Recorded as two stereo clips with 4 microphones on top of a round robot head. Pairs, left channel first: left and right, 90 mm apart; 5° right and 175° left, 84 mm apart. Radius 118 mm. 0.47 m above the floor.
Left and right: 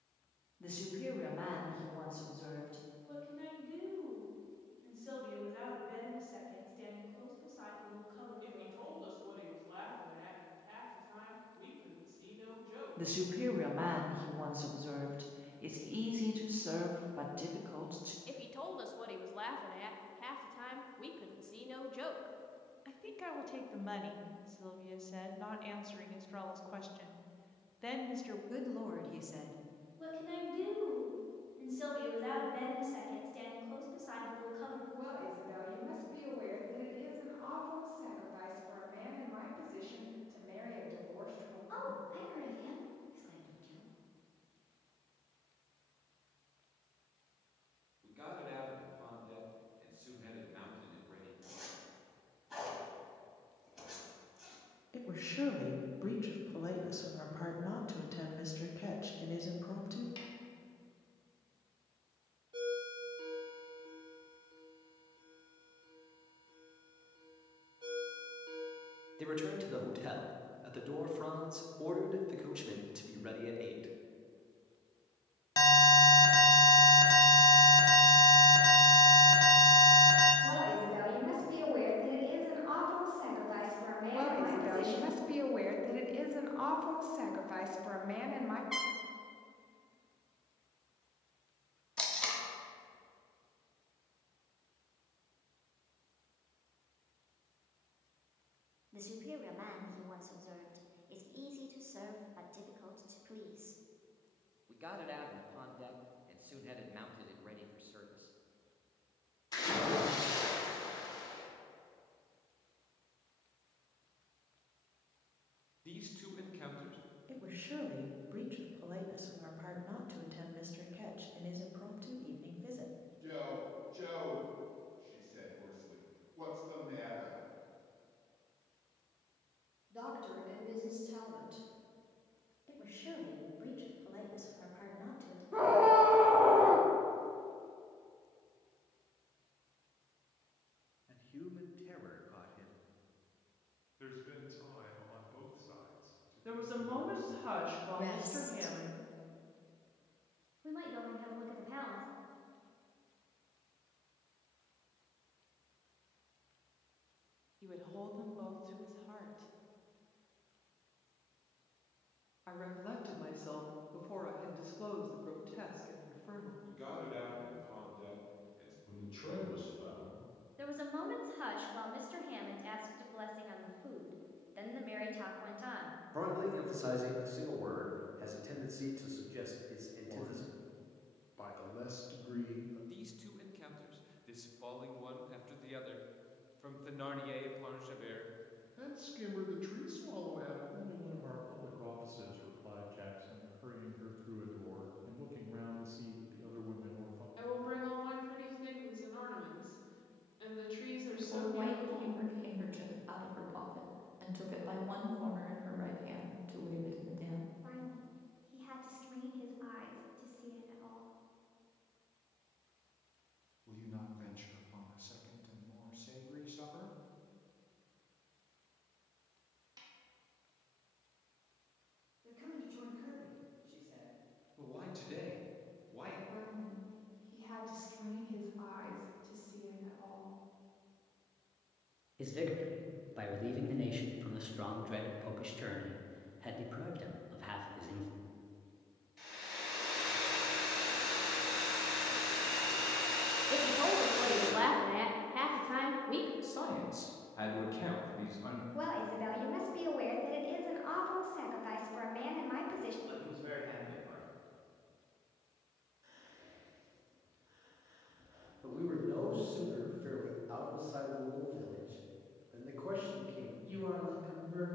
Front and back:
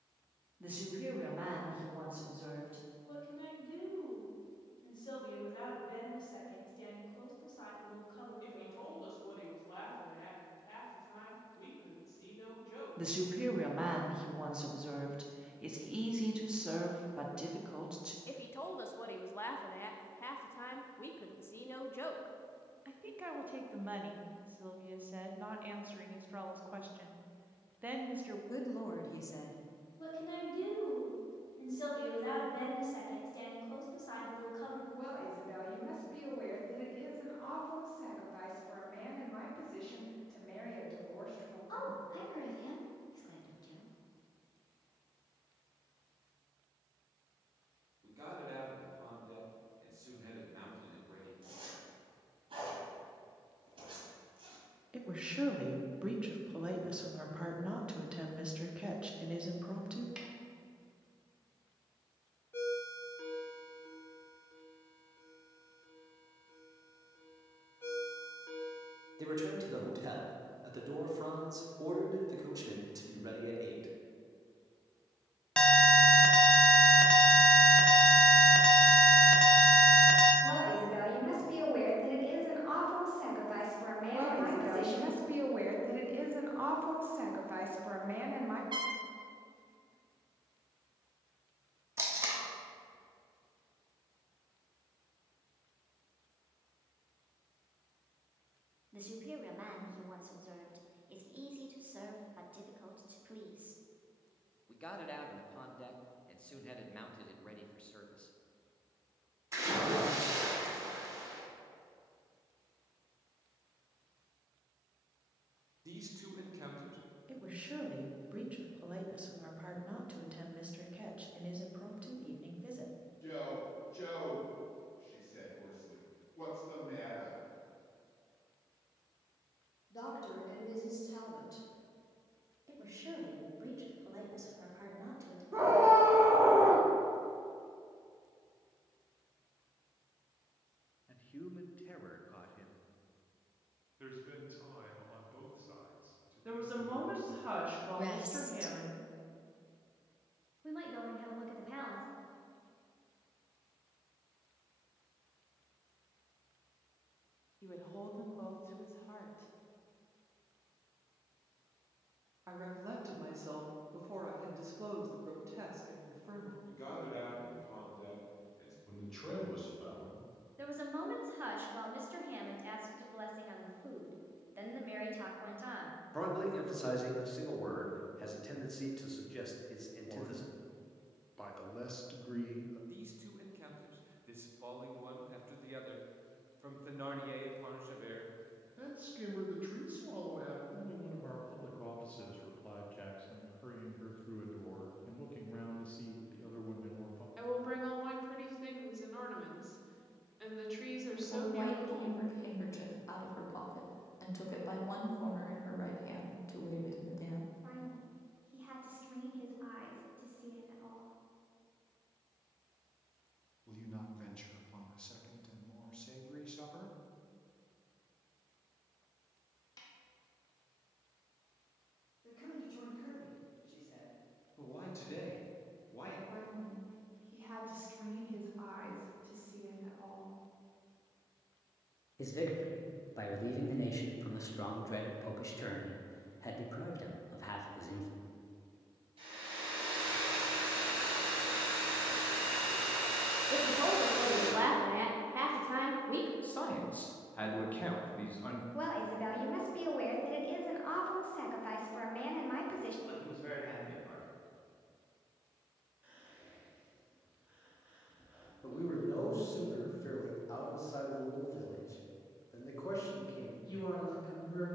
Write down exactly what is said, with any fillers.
The superior man had once observed, "What can I do?" and Sylvia, without betting a second, standing close beside the little colored "If he told us what he was laughing at, half the time we couldn't see no joke." The superior man, he once observed, is easy to serve but difficult to... If he told us what he was laughing at, half the time we couldn't see no joke. "I think I will take the money," Sylvia said, not answering Estrella's question. Then Mister "Good Lord," he said, "What can I do?" and Sylvia, without betting a second, standing close beside the little colored... "Well, Isabel, you must be aware that it is an awful sacrifice for a man in my position to marry a divorced woman." "Oh, I've heard of him," exclaimed Joe. We got it out of the pond deck and soon had it mounted and ready. It was surely a breach of politeness on our part not to attend Mister Ketch in his impromptu. They returned to the hotel. At the door, Franz ordered the coachman to be ready at eight. "Well, Isabel, you must be aware that it is an awful sacrifice for a man well, in my Isabel, position... you must be aware that it is an awful sacrifice for a man in my..." The superior man, he once observed, is easy to serve but difficult to please. We got it out of the pond deck and soon had it mounted and ready for service. These two encountered. It was surely a breach of politeness on our part not to attend Mister Ketch in his impromptu evening visit. "Joe, Joe," she said hoarsely, "what's the matter?" "Doctor and Missus Talbot." It was surely a breach of politeness on our part not to attend... And human terror caught him. "There's been time on both sides to There was a moment's hush while Rest. Mister Hammond... We might go and have a look at the palace." He would hold them both to his heart. I recollected myself before I had disclosed the grotesque and infernal. We got it out of the pond deck, and when the trail was found... There was a moment's hush while Mister Hammond asked a blessing on the food. Then the merry talk went on. Strongly emphasizing a single word has a tendency to suggest its antithesis. One, by a less degree... Of these two encounters, this falling one after the other, from Thénardier and Planchevert... "And Skimmer the tree swallow, Adam." "Only one of our public offices," replied Jackson, hurrying her through a door and looking round to see that the other women were fo- "I will bring all my pretty things and ornaments, and the trees are so near the home." A white cambric handkerchief out of her pocket and took it by one corner in her right hand to wave to Madame. Finally, he had to strain his eyes to see it at all. "Will you not venture upon a second and more savory supper?" "They're coming to join Kirby," she said. "But why today? Why?" Finally, he had to strain his eyes to see it at all. His victory, by relieving the nation from the strong dread of popish tyranny, had deprived him of half his influence. If he told us what he was laughing at, half the time we could... Science had to account for these un... "Well, Isabel, you must be aware that it is an awful sacrifice for a man in my position..." But he was very happy at parting. But we were no sooner fairly out of sight of the little village than the question came, "You are like a murderer."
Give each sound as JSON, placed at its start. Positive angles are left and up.
{"t": 0.6, "sound": "a woman speaking", "azimuth_deg": 145, "distance_m": 1.2}
{"t": 3.1, "sound": "a woman speaking", "azimuth_deg": 10, "distance_m": 1.8}
{"t": 8.4, "sound": "a woman speaking", "azimuth_deg": -50, "distance_m": 1.8}
{"t": 13.0, "sound": "a woman speaking", "azimuth_deg": -120, "distance_m": 0.7}
{"t": 18.3, "sound": "a woman speaking", "azimuth_deg": 15, "distance_m": 0.7}
{"t": 22.9, "sound": "a woman speaking", "azimuth_deg": 165, "distance_m": 0.8}
{"t": 28.5, "sound": "a woman speaking", "azimuth_deg": -5, "distance_m": 0.8}
{"t": 30.0, "sound": "a woman speaking", "azimuth_deg": 5, "distance_m": 1.9}
{"t": 34.9, "sound": "a woman speaking", "azimuth_deg": -85, "distance_m": 1.2}
{"t": 41.7, "sound": "a woman speaking", "azimuth_deg": 25, "distance_m": 2.0}
{"t": 48.0, "sound": "a man speaking", "azimuth_deg": -155, "distance_m": 1.8}
{"t": 51.4, "sound": "a zipper", "azimuth_deg": -175, "distance_m": 1.6}
{"t": 54.9, "sound": "a woman speaking", "azimuth_deg": 110, "distance_m": 0.8}
{"t": 60.2, "sound": "a snare drum", "azimuth_deg": 100, "distance_m": 1.1}
{"t": 62.5, "sound": "a ringtone", "azimuth_deg": -65, "distance_m": 0.8}
{"t": 69.2, "sound": "a man speaking", "azimuth_deg": -170, "distance_m": 1.1}
{"t": 75.6, "sound": "an alarm", "azimuth_deg": 70, "distance_m": 0.8}
{"t": 80.4, "sound": "a woman speaking", "azimuth_deg": -105, "distance_m": 1.8}
{"t": 84.1, "sound": "a woman speaking", "azimuth_deg": -160, "distance_m": 1.0}
{"t": 88.7, "sound": "a trumpet", "azimuth_deg": -175, "distance_m": 0.6}
{"t": 92.0, "sound": "tape being pulled", "azimuth_deg": 160, "distance_m": 1.2}
{"t": 98.9, "sound": "a woman speaking", "azimuth_deg": -130, "distance_m": 0.8}
{"t": 104.7, "sound": "a man speaking", "azimuth_deg": -55, "distance_m": 0.7}
{"t": 109.5, "sound": "a splash", "azimuth_deg": 125, "distance_m": 1.4}
{"t": 115.8, "sound": "a man speaking", "azimuth_deg": 160, "distance_m": 1.1}
{"t": 117.3, "sound": "a woman speaking", "azimuth_deg": -125, "distance_m": 0.9}
{"t": 123.2, "sound": "a man speaking", "azimuth_deg": -50, "distance_m": 1.8}
{"t": 129.9, "sound": "a woman speaking", "azimuth_deg": -15, "distance_m": 1.7}
{"t": 132.7, "sound": "a woman speaking", "azimuth_deg": 145, "distance_m": 1.4}
{"t": 135.5, "sound": "a scream", "azimuth_deg": -155, "distance_m": 1.2}
{"t": 141.1, "sound": "a man speaking", "azimuth_deg": 45, "distance_m": 0.7}
{"t": 144.0, "sound": "a man speaking", "azimuth_deg": 130, "distance_m": 1.3}
{"t": 146.4, "sound": "a woman speaking", "azimuth_deg": -135, "distance_m": 0.9}
{"t": 147.9, "sound": "a woman speaking", "azimuth_deg": 115, "distance_m": 0.7}
{"t": 150.6, "sound": "a woman speaking", "azimuth_deg": -105, "distance_m": 0.9}
{"t": 157.6, "sound": "a woman speaking", "azimuth_deg": -10, "distance_m": 0.9}
{"t": 162.5, "sound": "a woman speaking", "azimuth_deg": 155, "distance_m": 0.9}
{"t": 166.6, "sound": "a man speaking", "azimuth_deg": -5, "distance_m": 1.4}
{"t": 168.8, "sound": "a man speaking", "azimuth_deg": 80, "distance_m": 2.0}
{"t": 170.6, "sound": "a woman speaking", "azimuth_deg": -145, "distance_m": 1.0}
{"t": 176.1, "sound": "a man speaking", "azimuth_deg": -85, "distance_m": 1.1}
{"t": 180.1, "sound": "a man speaking", "azimuth_deg": 75, "distance_m": 0.7}
{"t": 182.9, "sound": "a man speaking", "azimuth_deg": 180, "distance_m": 0.8}
{"t": 188.8, "sound": "a man speaking", "azimuth_deg": -150, "distance_m": 0.9}
{"t": 190.7, "sound": "a man speaking", "azimuth_deg": -65, "distance_m": 0.8}
{"t": 197.4, "sound": "a woman speaking", "azimuth_deg": 90, "distance_m": 1.4}
{"t": 201.1, "sound": "a woman speaking", "azimuth_deg": -35, "distance_m": 1.1}
{"t": 207.6, "sound": "a woman speaking", "azimuth_deg": -145, "distance_m": 1.3}
{"t": 213.7, "sound": "a man speaking", "azimuth_deg": 60, "distance_m": 1.0}
{"t": 219.8, "sound": "a snare drum", "azimuth_deg": -45, "distance_m": 0.9}
{"t": 222.2, "sound": "a man speaking", "azimuth_deg": -35, "distance_m": 1.7}
{"t": 224.6, "sound": "a man speaking", "azimuth_deg": 0, "distance_m": 0.9}
{"t": 226.3, "sound": "a woman speaking", "azimuth_deg": 110, "distance_m": 1.7}
{"t": 232.2, "sound": "a man speaking", "azimuth_deg": -15, "distance_m": 0.9}
{"t": 239.2, "sound": "a hair dryer", "azimuth_deg": -175, "distance_m": 2.0}
{"t": 243.5, "sound": "a woman speaking", "azimuth_deg": -150, "distance_m": 0.8}
{"t": 246.4, "sound": "a man speaking", "azimuth_deg": 60, "distance_m": 1.1}
{"t": 248.7, "sound": "a woman speaking", "azimuth_deg": 35, "distance_m": 1.2}
{"t": 253.1, "sound": "a man speaking", "azimuth_deg": -80, "distance_m": 1.6}
{"t": 256.0, "sound": "whispering", "azimuth_deg": -125, "distance_m": 1.3}
{"t": 258.6, "sound": "a man speaking", "azimuth_deg": -30, "distance_m": 1.4}
{"t": 263.6, "sound": "a woman speaking", "azimuth_deg": -25, "distance_m": 2.0}